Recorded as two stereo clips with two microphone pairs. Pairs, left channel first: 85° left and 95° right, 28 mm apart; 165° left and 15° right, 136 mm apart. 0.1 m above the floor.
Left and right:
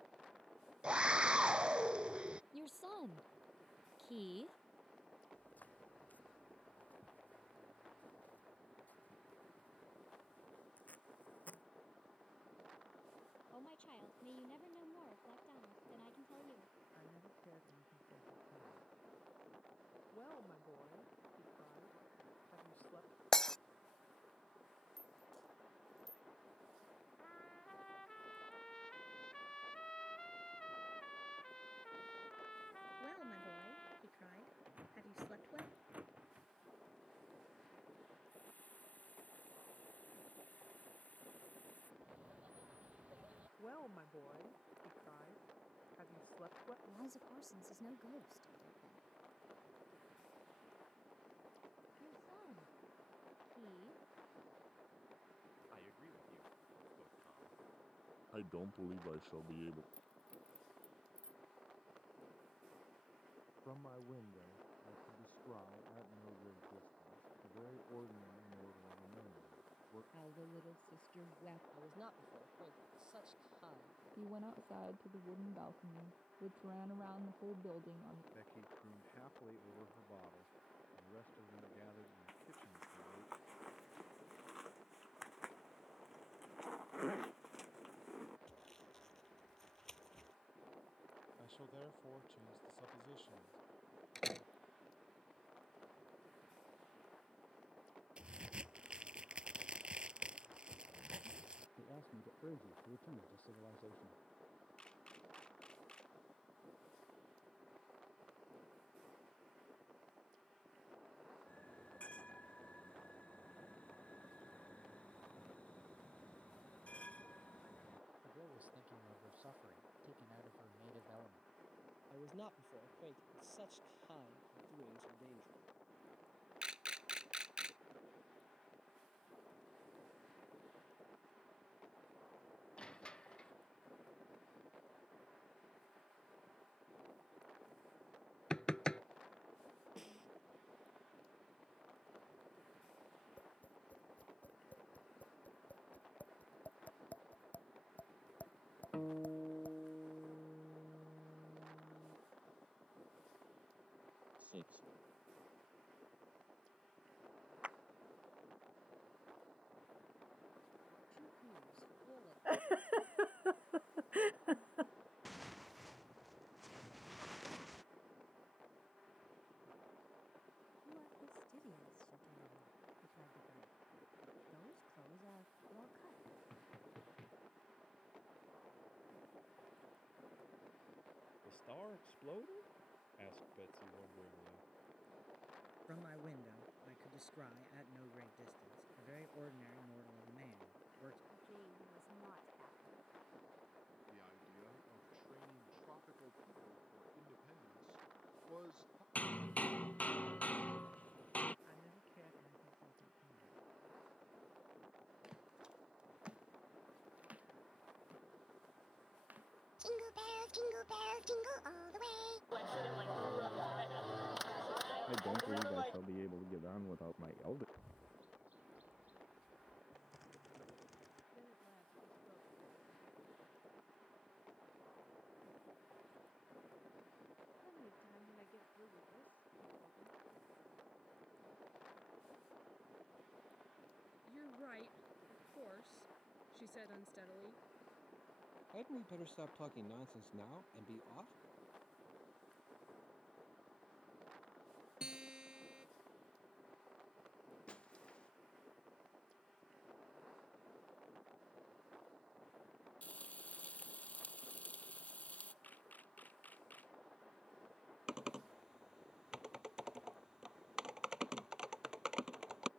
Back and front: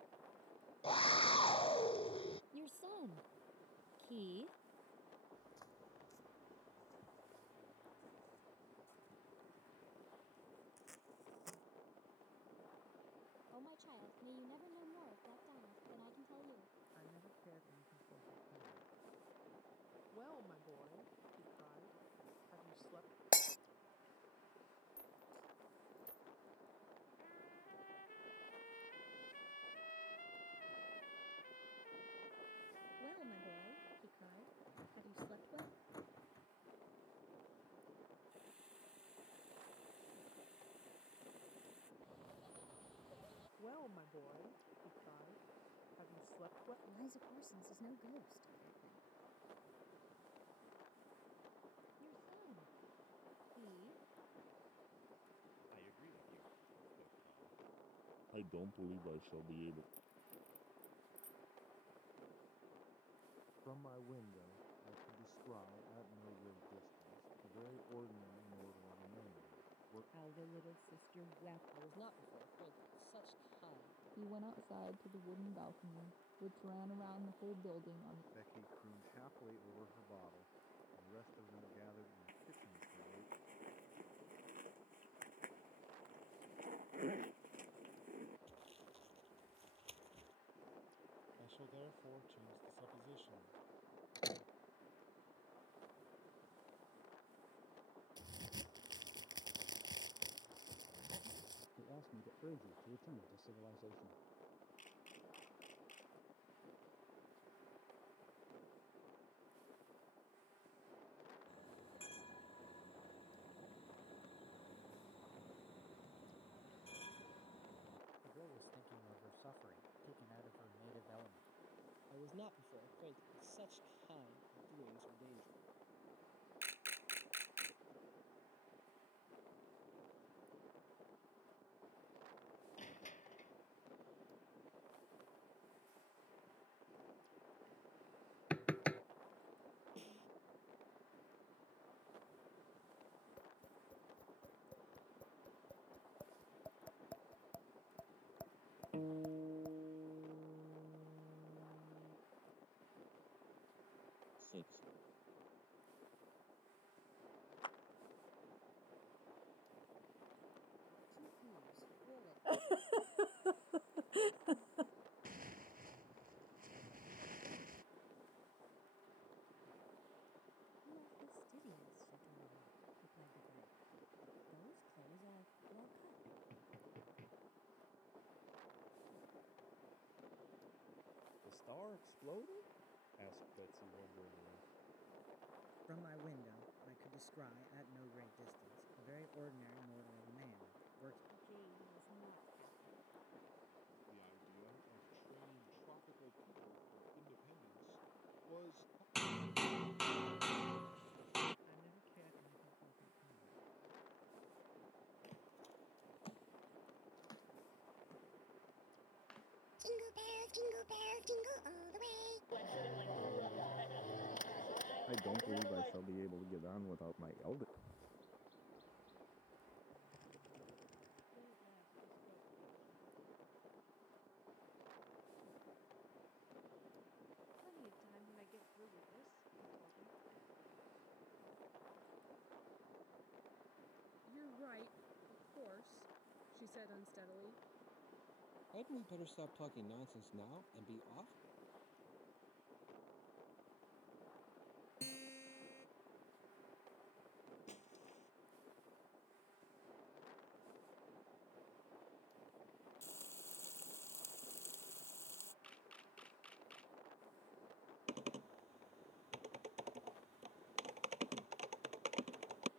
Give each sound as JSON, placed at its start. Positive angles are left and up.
{"t": 0.8, "sound": "a scream", "azimuth_deg": -145}
{"t": 2.5, "sound": "a woman speaking", "azimuth_deg": -10}
{"t": 5.3, "sound": "footsteps", "azimuth_deg": 105}
{"t": 10.8, "sound": "tape being pulled", "azimuth_deg": 75}
{"t": 13.5, "sound": "a woman speaking", "azimuth_deg": 45}
{"t": 16.9, "sound": "a man speaking", "azimuth_deg": 90}
{"t": 20.1, "sound": "a woman speaking", "azimuth_deg": 80}
{"t": 23.3, "sound": "breaking glass", "azimuth_deg": 155}
{"t": 25.0, "sound": "a rattle", "azimuth_deg": 165}
{"t": 27.2, "sound": "a trumpet", "azimuth_deg": 150}
{"t": 33.0, "sound": "a woman speaking", "azimuth_deg": -5}
{"t": 34.7, "sound": "a rattle", "azimuth_deg": -130}
{"t": 38.3, "sound": "a running tap", "azimuth_deg": 70}
{"t": 42.0, "sound": "laughter", "azimuth_deg": -105}
{"t": 43.6, "sound": "a woman speaking", "azimuth_deg": 115}
{"t": 46.9, "sound": "a woman speaking", "azimuth_deg": 170}
{"t": 52.0, "sound": "a woman speaking", "azimuth_deg": 0}
{"t": 55.7, "sound": "a man speaking", "azimuth_deg": -175}
{"t": 58.3, "sound": "a man speaking", "azimuth_deg": -10}
{"t": 59.9, "sound": "keys jangling", "azimuth_deg": 135}
{"t": 63.6, "sound": "a man speaking", "azimuth_deg": 105}
{"t": 70.1, "sound": "a woman speaking", "azimuth_deg": 95}
{"t": 71.7, "sound": "a man speaking", "azimuth_deg": -155}
{"t": 74.2, "sound": "a woman speaking", "azimuth_deg": -65}
{"t": 78.3, "sound": "a man speaking", "azimuth_deg": 95}
{"t": 82.3, "sound": "a zipper", "azimuth_deg": -10}
{"t": 88.5, "sound": "sawing", "azimuth_deg": 20}
{"t": 91.4, "sound": "a man speaking", "azimuth_deg": 15}
{"t": 94.2, "sound": "a door slam", "azimuth_deg": 145}
{"t": 98.2, "sound": "a crack", "azimuth_deg": -60}
{"t": 101.8, "sound": "a man speaking", "azimuth_deg": 105}
{"t": 104.8, "sound": "a camera shutter", "azimuth_deg": 140}
{"t": 111.5, "sound": "a bell", "azimuth_deg": 120}
{"t": 118.2, "sound": "a man speaking", "azimuth_deg": -120}
{"t": 122.1, "sound": "a man speaking", "azimuth_deg": 0}
{"t": 126.6, "sound": "a camera shutter", "azimuth_deg": -70}
{"t": 132.8, "sound": "crushing", "azimuth_deg": 140}
{"t": 138.5, "sound": "knocking", "azimuth_deg": 95}
{"t": 140.0, "sound": "a snare drum", "azimuth_deg": -25}
{"t": 143.4, "sound": "tapping", "azimuth_deg": 85}
{"t": 148.9, "sound": "a guitar", "azimuth_deg": 15}
{"t": 154.4, "sound": "a man speaking", "azimuth_deg": -85}
{"t": 157.6, "sound": "a clap", "azimuth_deg": -140}
{"t": 161.1, "sound": "a man speaking", "azimuth_deg": 115}
{"t": 162.4, "sound": "a giggle", "azimuth_deg": -65}
{"t": 165.2, "sound": "tearing paper", "azimuth_deg": -5}
{"t": 170.8, "sound": "a woman speaking", "azimuth_deg": 140}
{"t": 176.2, "sound": "knocking", "azimuth_deg": 5}
{"t": 181.4, "sound": "a man speaking", "azimuth_deg": 110}
{"t": 185.9, "sound": "a man speaking", "azimuth_deg": -50}
{"t": 191.3, "sound": "a woman speaking", "azimuth_deg": -175}
{"t": 194.1, "sound": "a man speaking", "azimuth_deg": -155}
{"t": 199.2, "sound": "hammering", "azimuth_deg": 80}
{"t": 201.7, "sound": "a man speaking", "azimuth_deg": 150}
{"t": 205.2, "sound": "footsteps", "azimuth_deg": -160}
{"t": 209.8, "sound": "singing", "azimuth_deg": -35}
{"t": 212.5, "sound": "a clap", "azimuth_deg": 175}
{"t": 215.1, "sound": "a man speaking", "azimuth_deg": 100}
{"t": 217.8, "sound": "a bird", "azimuth_deg": -90}
{"t": 219.9, "sound": "typing on a keyboard", "azimuth_deg": 180}
{"t": 221.3, "sound": "a woman speaking", "azimuth_deg": 140}
{"t": 227.6, "sound": "a woman speaking", "azimuth_deg": 80}
{"t": 234.3, "sound": "a woman speaking", "azimuth_deg": 15}
{"t": 238.7, "sound": "a man speaking", "azimuth_deg": 135}
{"t": 245.0, "sound": "a guitar", "azimuth_deg": -135}
{"t": 247.7, "sound": "breaking glass", "azimuth_deg": 130}
{"t": 253.0, "sound": "frying", "azimuth_deg": 95}
{"t": 255.6, "sound": "a camera shutter", "azimuth_deg": 85}
{"t": 258.1, "sound": "typing on a keyboard", "azimuth_deg": -30}